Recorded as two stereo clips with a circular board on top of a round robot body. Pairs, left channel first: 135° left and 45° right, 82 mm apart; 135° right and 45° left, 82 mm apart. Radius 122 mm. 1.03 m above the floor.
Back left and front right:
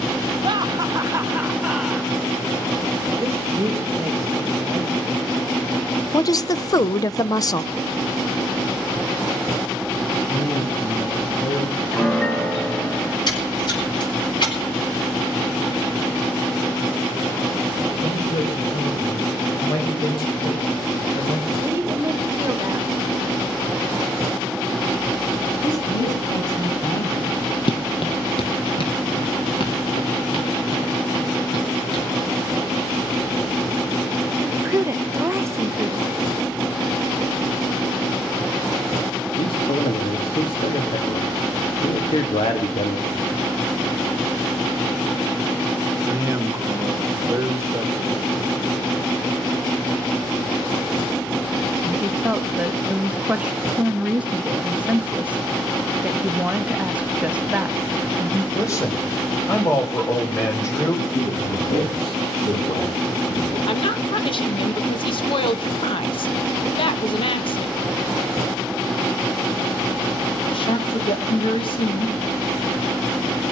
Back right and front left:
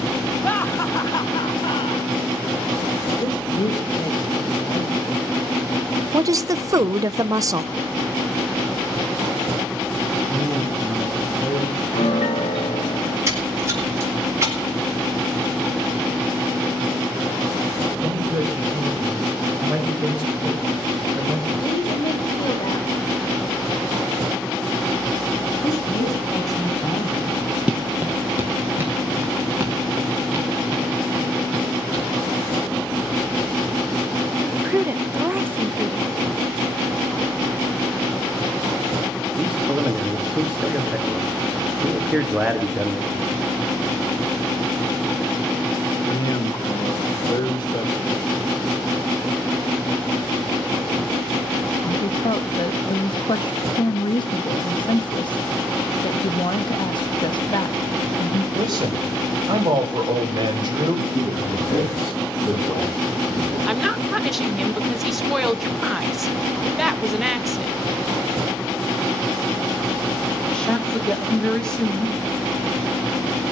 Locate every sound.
0.4 s laughter: 65° right, 1.5 m; by 2.1 s 130° right, 1.9 m
3.2 s a woman speaking: 100° right, 2.5 m
6.1 s a woman speaking: 90° left, 0.6 m
10.3 s a man speaking: 150° left, 9.5 m
11.9 s a piano: 140° right, 2.5 m
13.3 s a splash: 105° left, 6 m
17.9 s a man speaking: 120° left, 4 m
21.6 s a woman speaking: 105° right, 2.5 m
25.6 s a woman speaking: 175° left, 7.5 m
27.7 s running footsteps: 120° left, 1.1 m; by 32.0 s 115° left, 5.5 m
34.4 s a woman speaking: 5° right, 0.6 m
39.4 s a man speaking: 125° left, 2 m
46.1 s a man speaking: 100° right, 2.5 m
51.8 s a woman speaking: 120° right, 1.8 m
58.5 s a man speaking: 90° left, 4.5 m
61.1 s a man speaking: 165° left, 9.5 m
63.7 s a woman speaking: 130° left, 1.5 m
70.5 s a woman speaking: 145° left, 2.5 m